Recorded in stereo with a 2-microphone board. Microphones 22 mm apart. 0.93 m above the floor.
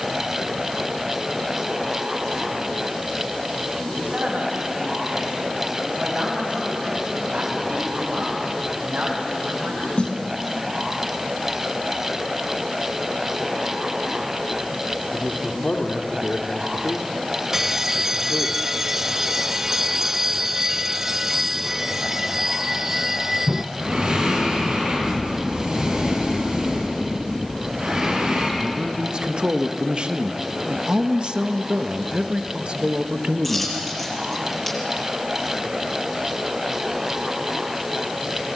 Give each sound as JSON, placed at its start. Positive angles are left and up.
{"t": 4.0, "sound": "a man speaking", "side_deg": -50, "distance_m": 5.5}
{"t": 10.0, "sound": "a snare drum", "side_deg": 55, "distance_m": 3.0}
{"t": 15.1, "sound": "a man speaking", "side_deg": 65, "distance_m": 2.0}
{"t": 17.5, "sound": "a bell", "side_deg": -20, "distance_m": 0.7}
{"t": 23.8, "sound": "breathing", "side_deg": -30, "distance_m": 9.0}
{"t": 28.6, "sound": "a man speaking", "side_deg": -50, "distance_m": 1.3}
{"t": 33.4, "sound": "a dropped coin", "side_deg": 10, "distance_m": 8.0}